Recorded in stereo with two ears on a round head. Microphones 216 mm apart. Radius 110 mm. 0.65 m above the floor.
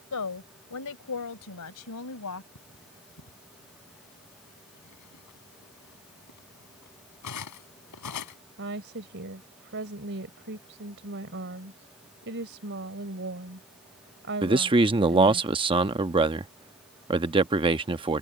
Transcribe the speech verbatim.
So, when they quarreled too much, he only walked I sit here. Presently it creeps into my arms. It is small and warm. I For this reason, the loss of a son or brother, or the deprivation of fortune,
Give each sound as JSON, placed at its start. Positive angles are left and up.
{"t": 0.1, "sound": "a woman speaking", "side_deg": 75}
{"t": 2.5, "sound": "cutlery clinking", "side_deg": 85}
{"t": 8.6, "sound": "a woman speaking", "side_deg": -50}
{"t": 14.4, "sound": "a man speaking", "side_deg": -20}